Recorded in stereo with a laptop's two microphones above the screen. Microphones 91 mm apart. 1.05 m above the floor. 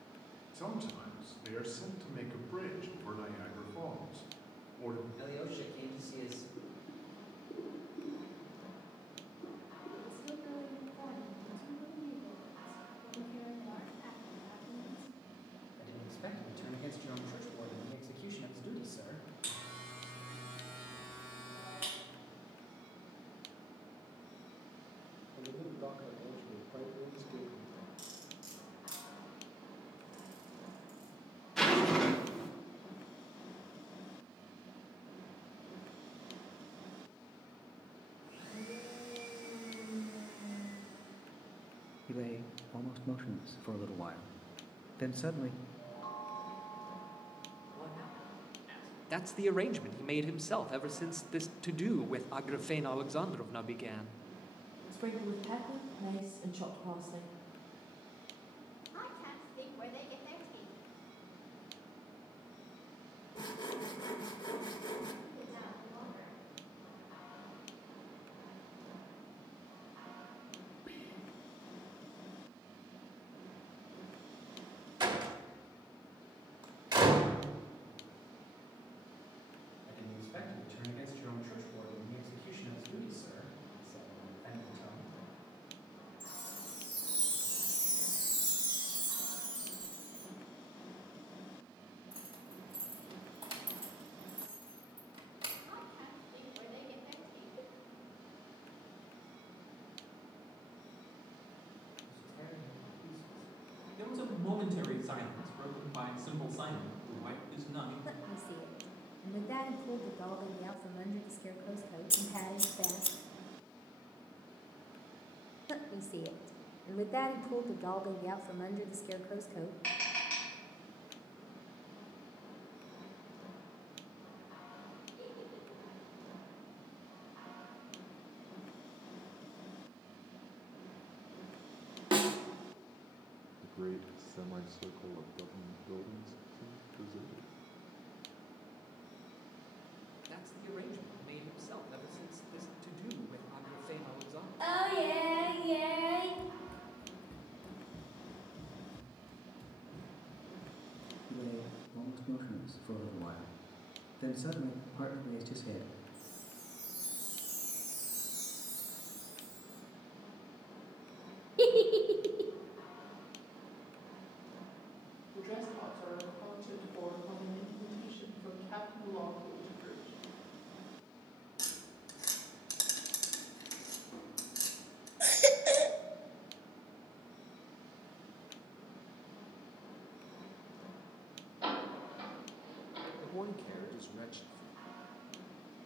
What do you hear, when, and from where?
0.5 s a man speaking: 5° left (ahead or behind), 1.9 m
5.2 s a man speaking: 25° left (ahead or behind), 3 m
6.6 s boiling: 65° left (ahead or behind), 2.5 m
9.9 s a woman speaking: 20° left (ahead or behind), 1.8 m
15.8 s a man speaking: 50° left (ahead or behind), 1.7 m
19.4 s a buzzer: 25° right (ahead or behind), 2.5 m
25.4 s a man speaking: 40° right (ahead or behind), 1.3 m
28.0 s cutlery clinking: 55° right (ahead or behind), 2 m
31.6 s a zipper: 5° left (ahead or behind), 1.1 m
38.2 s a blender: 45° right (ahead or behind), 4.5 m
42.1 s a man speaking: 15° left (ahead or behind), 0.5 m
45.8 s a chime: 55° left (ahead or behind), 1.7 m
47.7 s a man speaking: 10° right (ahead or behind), 2 m
49.1 s a man speaking: 5° left (ahead or behind), 0.6 m
54.9 s a woman speaking: 70° right (ahead or behind), 0.9 m
58.9 s a woman speaking: 30° left (ahead or behind), 1.4 m
63.4 s sawing: 55° left (ahead or behind), 1.1 m
65.2 s a woman speaking: 65° right (ahead or behind), 4 m
70.9 s whispering: 25° left (ahead or behind), 0.7 m
75.0 s a door slam: 55° right (ahead or behind), 1.6 m
79.9 s a man speaking: 15° left (ahead or behind), 5 m
86.2 s a chime: 70° right (ahead or behind), 3 m
92.1 s keys jangling: 80° right, 2 m
95.7 s a woman speaking: 70° right (ahead or behind), 3 m
97.6 s a cowbell: 15° left (ahead or behind), 0.7 m
102.0 s a man speaking: 45° left (ahead or behind), 3.5 m
104.0 s a man speaking: 50° right (ahead or behind), 3 m
108.0 s a woman speaking: 30° left (ahead or behind), 1.1 m
112.1 s scissors: 85° left, 0.9 m
115.7 s a woman speaking: 30° left (ahead or behind), 1.0 m
119.8 s tapping: 15° left (ahead or behind), 3.5 m
125.2 s a giggle: 10° left (ahead or behind), 5 m
132.1 s a snare drum: 60° right (ahead or behind), 1.1 m
133.6 s a man speaking: 50° right (ahead or behind), 0.5 m
140.3 s a man speaking: 45° right (ahead or behind), 1.0 m
144.6 s singing: 65° right (ahead or behind), 3.5 m
146.4 s running footsteps: 25° left (ahead or behind), 1.2 m; by 151.1 s 5° right (ahead or behind), 3 m
151.3 s a man speaking: 60° left (ahead or behind), 1.7 m
156.1 s a chime: 15° left (ahead or behind), 4.5 m
161.6 s a giggle: 40° right (ahead or behind), 0.8 m
165.3 s a woman speaking: 15° left (ahead or behind), 4.5 m
171.6 s tapping: 45° left (ahead or behind), 1.1 m
175.2 s a baby crying: 25° right (ahead or behind), 0.6 m
181.6 s a door slam: 60° right (ahead or behind), 3.5 m
183.2 s a man speaking: 55° left (ahead or behind), 0.9 m